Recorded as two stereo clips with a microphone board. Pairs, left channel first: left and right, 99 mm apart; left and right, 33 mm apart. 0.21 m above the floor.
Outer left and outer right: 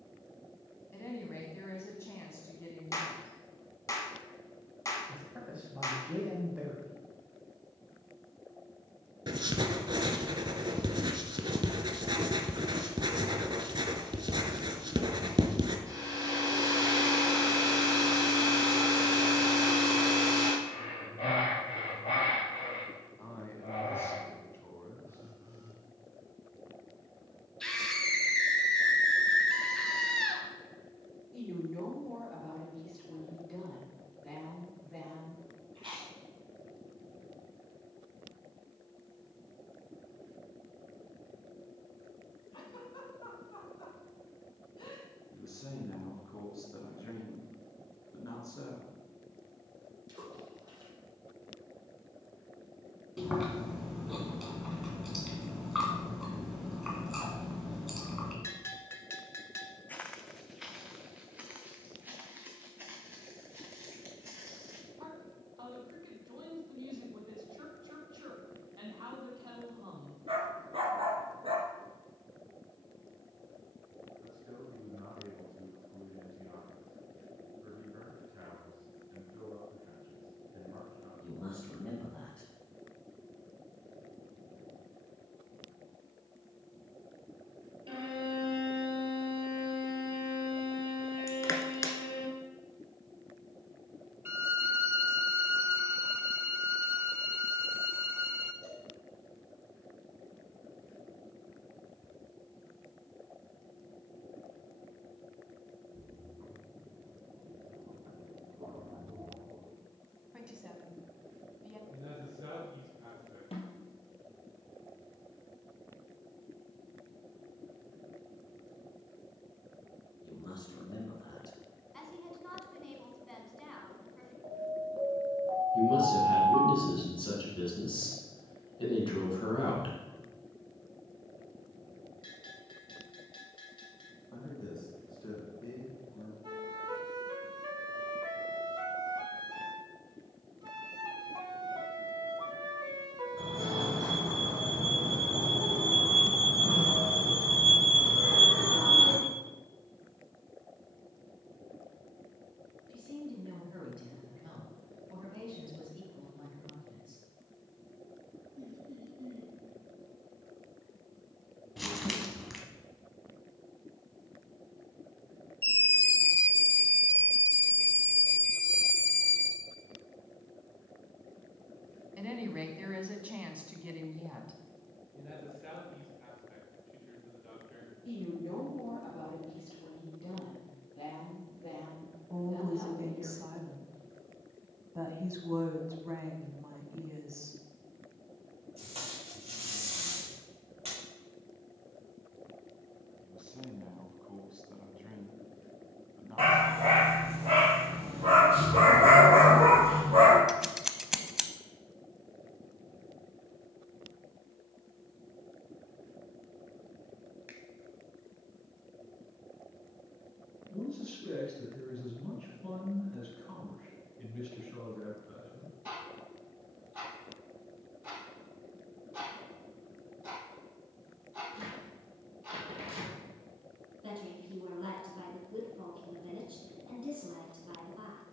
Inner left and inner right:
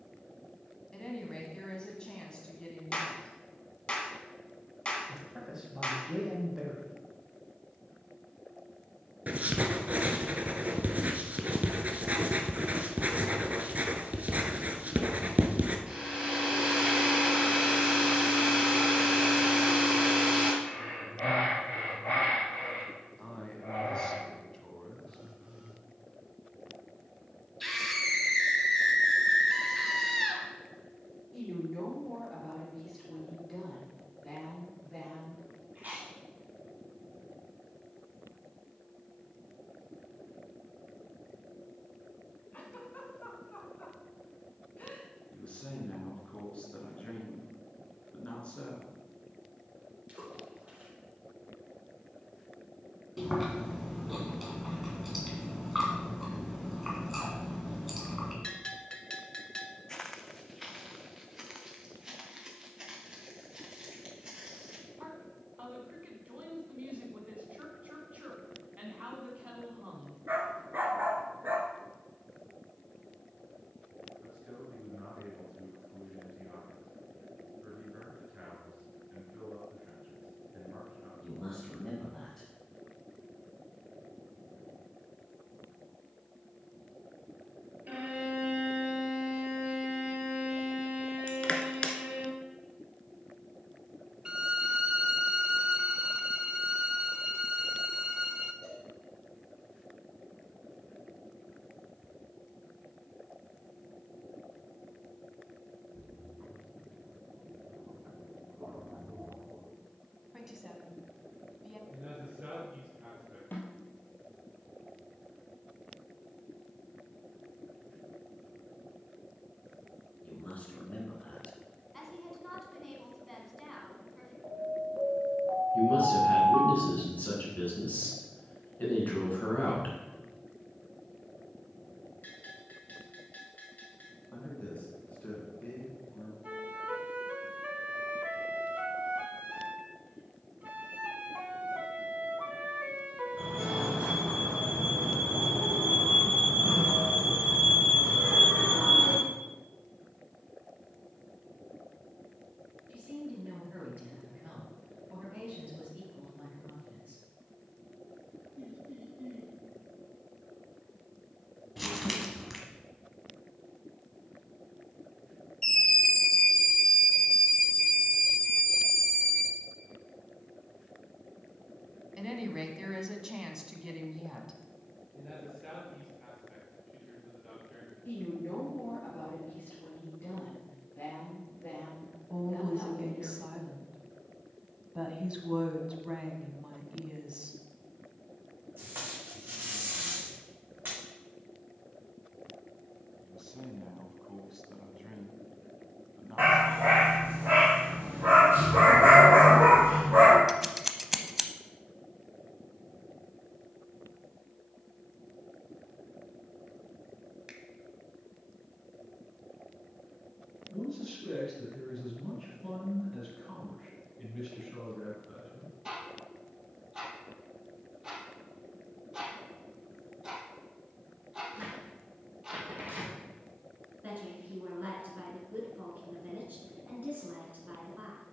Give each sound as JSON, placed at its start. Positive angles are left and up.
{"t": 0.9, "sound": "a woman speaking", "side_deg": 25, "distance_m": 1.2}
{"t": 2.9, "sound": "a clap", "side_deg": 35, "distance_m": 1.4}
{"t": 5.1, "sound": "a man speaking", "side_deg": -15, "distance_m": 1.3}
{"t": 9.3, "sound": "writing", "side_deg": -50, "distance_m": 0.8}
{"t": 15.9, "sound": "a hair dryer", "side_deg": -35, "distance_m": 2.5}
{"t": 20.6, "sound": "breathing", "side_deg": 70, "distance_m": 4.5}
{"t": 23.2, "sound": "a man speaking", "side_deg": 25, "distance_m": 1.3}
{"t": 25.0, "sound": "a phone buzzing", "side_deg": -30, "distance_m": 2.0}
{"t": 27.6, "sound": "a scream", "side_deg": 5, "distance_m": 1.6}
{"t": 31.3, "sound": "a woman speaking", "side_deg": 5, "distance_m": 4.5}
{"t": 35.8, "sound": "chewing", "side_deg": -55, "distance_m": 2.5}
{"t": 42.5, "sound": "a giggle", "side_deg": 50, "distance_m": 1.7}
{"t": 45.3, "sound": "a man speaking", "side_deg": 35, "distance_m": 2.5}
{"t": 50.1, "sound": "a splash", "side_deg": -40, "distance_m": 3.0}
{"t": 53.2, "sound": "chewing", "side_deg": 0, "distance_m": 2.5}
{"t": 58.4, "sound": "a bell", "side_deg": 25, "distance_m": 0.8}
{"t": 59.9, "sound": "footsteps", "side_deg": 20, "distance_m": 0.6}
{"t": 65.0, "sound": "a woman speaking", "side_deg": -45, "distance_m": 1.8}
{"t": 70.3, "sound": "a dog barking", "side_deg": -70, "distance_m": 1.5}
{"t": 74.2, "sound": "a man speaking", "side_deg": -40, "distance_m": 4.0}
{"t": 81.2, "sound": "a man speaking", "side_deg": 10, "distance_m": 1.8}
{"t": 87.9, "sound": "a violin", "side_deg": -60, "distance_m": 2.0}
{"t": 91.3, "sound": "crushing", "side_deg": 30, "distance_m": 1.1}
{"t": 94.2, "sound": "a violin", "side_deg": -20, "distance_m": 0.6}
{"t": 98.6, "sound": "a cowbell", "side_deg": 5, "distance_m": 4.5}
{"t": 102.0, "sound": "ticking", "side_deg": -40, "distance_m": 1.3}
{"t": 105.9, "sound": "a splash", "side_deg": -70, "distance_m": 3.0}
{"t": 110.3, "sound": "a woman speaking", "side_deg": -10, "distance_m": 1.3}
{"t": 111.9, "sound": "a man speaking", "side_deg": -45, "distance_m": 3.0}
{"t": 113.5, "sound": "a snare drum", "side_deg": 80, "distance_m": 2.0}
{"t": 120.2, "sound": "a man speaking", "side_deg": 45, "distance_m": 2.0}
{"t": 121.9, "sound": "a woman speaking", "side_deg": 5, "distance_m": 1.6}
{"t": 124.4, "sound": "an alarm", "side_deg": -55, "distance_m": 1.3}
{"t": 125.7, "sound": "a man speaking", "side_deg": 55, "distance_m": 3.0}
{"t": 132.2, "sound": "a bell", "side_deg": 55, "distance_m": 1.8}
{"t": 134.3, "sound": "a man speaking", "side_deg": 50, "distance_m": 2.5}
{"t": 136.4, "sound": "a flute", "side_deg": -50, "distance_m": 0.8}
{"t": 143.4, "sound": "a fire alarm", "side_deg": -35, "distance_m": 4.0}
{"t": 152.9, "sound": "a woman speaking", "side_deg": -55, "distance_m": 3.5}
{"t": 158.6, "sound": "laughter", "side_deg": -40, "distance_m": 1.7}
{"t": 161.8, "sound": "crumpling", "side_deg": 0, "distance_m": 1.3}
{"t": 165.6, "sound": "a scream", "side_deg": 20, "distance_m": 1.3}
{"t": 172.2, "sound": "a woman speaking", "side_deg": -15, "distance_m": 1.2}
{"t": 175.2, "sound": "a man speaking", "side_deg": -5, "distance_m": 3.5}
{"t": 178.1, "sound": "a woman speaking", "side_deg": 65, "distance_m": 4.0}
{"t": 182.3, "sound": "a woman speaking", "side_deg": -30, "distance_m": 1.2}
{"t": 188.8, "sound": "tape being pulled", "side_deg": -85, "distance_m": 3.0}
{"t": 193.2, "sound": "a man speaking", "side_deg": -10, "distance_m": 1.2}
{"t": 196.4, "sound": "a dog barking", "side_deg": -80, "distance_m": 3.5}
{"t": 200.5, "sound": "scissors", "side_deg": -5, "distance_m": 0.6}
{"t": 207.5, "sound": "a finger snap", "side_deg": -20, "distance_m": 0.9}
{"t": 210.7, "sound": "a man speaking", "side_deg": 5, "distance_m": 3.0}
{"t": 215.8, "sound": "ticking", "side_deg": -20, "distance_m": 3.5}
{"t": 221.5, "sound": "a cupboard door", "side_deg": -75, "distance_m": 3.0}
{"t": 224.0, "sound": "a woman speaking", "side_deg": -60, "distance_m": 3.0}